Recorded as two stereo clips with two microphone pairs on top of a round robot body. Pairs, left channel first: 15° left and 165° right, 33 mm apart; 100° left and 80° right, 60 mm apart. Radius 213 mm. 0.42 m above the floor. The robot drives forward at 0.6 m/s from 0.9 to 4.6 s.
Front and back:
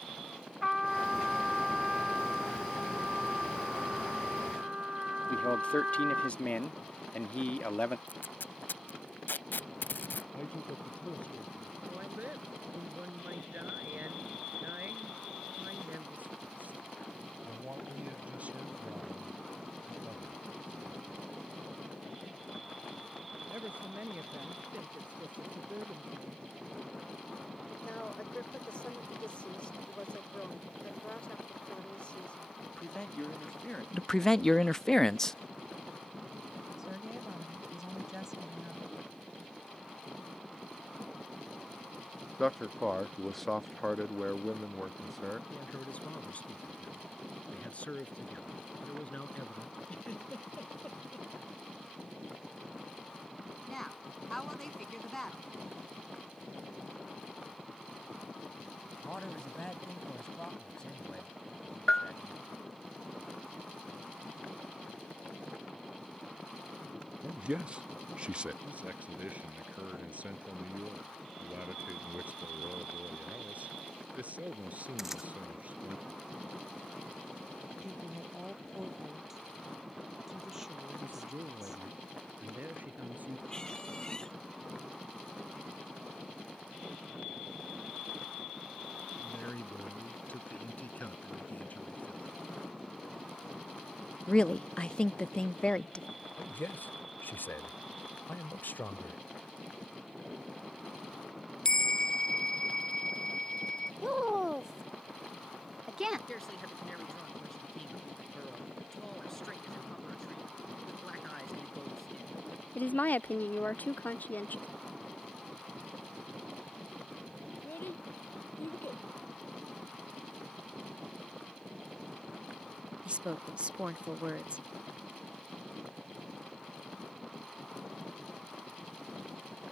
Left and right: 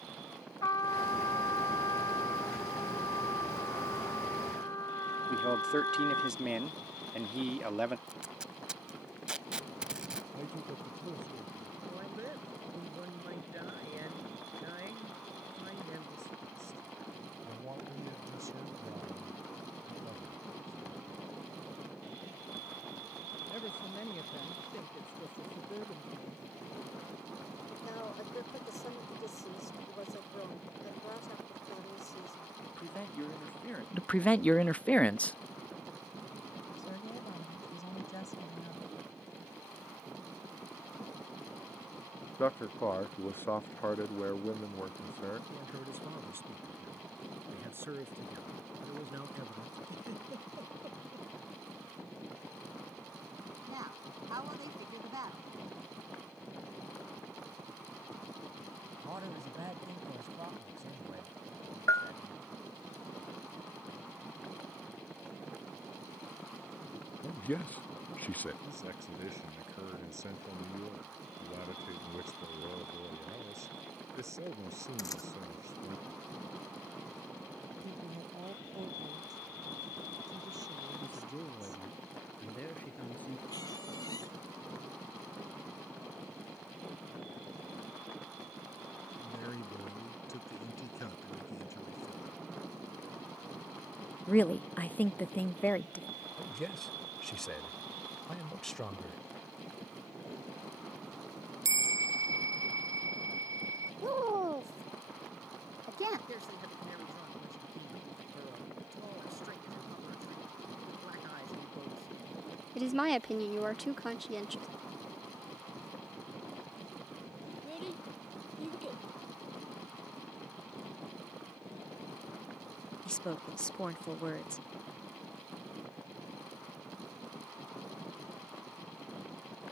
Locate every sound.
0.6 s a trumpet: 110° left; by 6.3 s 130° left
5.3 s a man speaking: 10° right
8.1 s tape being pulled: 5° right
10.3 s a man speaking: 30° right
11.9 s a woman speaking: 125° right
17.4 s a man speaking: 115° right
23.5 s a woman speaking: 155° left
27.8 s a woman speaking: 70° left
32.6 s a man speaking: 55° left
33.9 s a man speaking: 60° left
36.8 s a woman speaking: 125° left
42.4 s a man speaking: 95° left
45.5 s a man speaking: 30° right
49.9 s a giggle: 40° right
53.7 s a woman speaking: 60° right
59.0 s a man speaking: 50° right
61.9 s a bell: 75° left
67.2 s a man speaking: 150° left
68.6 s a man speaking: 120° right
75.0 s a camera shutter: 120° left
77.7 s a woman speaking: 85° right
81.0 s a man speaking: 160° left
83.5 s a squeak: 85° left
89.2 s a man speaking: 60° left
94.3 s a woman speaking: 50° left
96.4 s a man speaking: 15° left
101.7 s a bell: 50° right
104.0 s a woman speaking: 90° right
106.3 s a man speaking: 60° right
112.8 s a woman speaking: 5° left
117.5 s a child speaking: 5° left
123.0 s a woman speaking: 165° left